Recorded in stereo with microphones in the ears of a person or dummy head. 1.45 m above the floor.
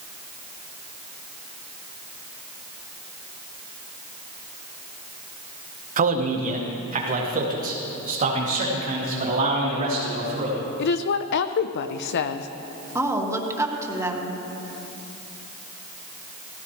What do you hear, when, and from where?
6.0 s a man speaking: 40° right (ahead or behind), 1.5 m
10.8 s a woman speaking: 55° left (ahead or behind), 0.7 m
12.9 s a woman speaking: 10° right (ahead or behind), 2.5 m